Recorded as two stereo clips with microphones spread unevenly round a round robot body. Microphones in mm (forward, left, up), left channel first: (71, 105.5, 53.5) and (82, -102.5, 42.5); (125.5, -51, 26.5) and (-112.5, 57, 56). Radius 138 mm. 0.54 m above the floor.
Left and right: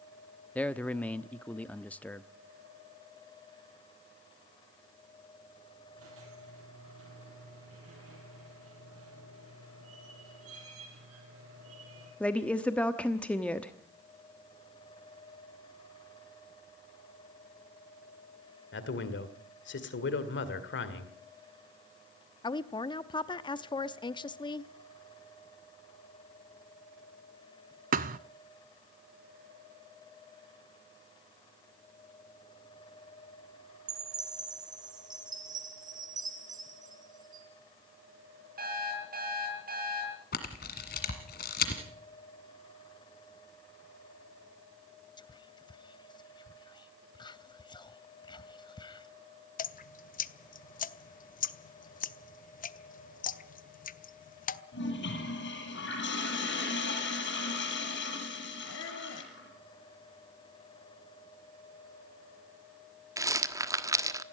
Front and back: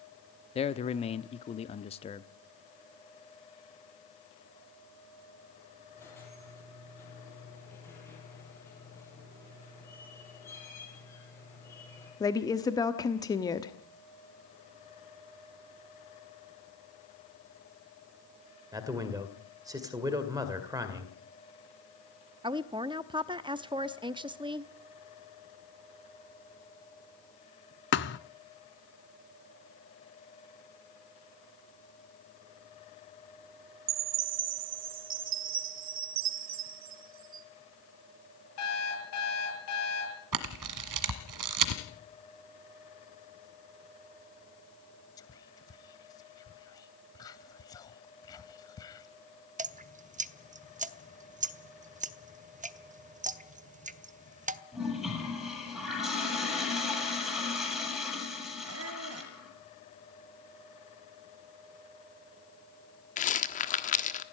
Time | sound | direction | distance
0.6 | a man speaking | 10° left | 0.8 m
6.0 | a squeak | 105° right | 6.5 m
12.2 | a woman speaking | 10° left | 1.2 m
18.7 | a man speaking | 80° left | 2.0 m
22.4 | a woman speaking | 105° left | 0.8 m
27.9 | a thud | 60° right | 0.5 m
33.9 | a chime | 160° right | 0.9 m
38.6 | an alarm clock | 45° right | 8 m
40.3 | a camera shutter | 150° left | 1.7 m
45.2 | whispering | 35° left | 0.7 m
49.6 | dripping | 105° left | 0.8 m
54.7 | a toilet flushing | 65° left | 7.5 m
58.6 | a squeak | 125° left | 1.6 m
63.2 | a rattle | 30° right | 1.4 m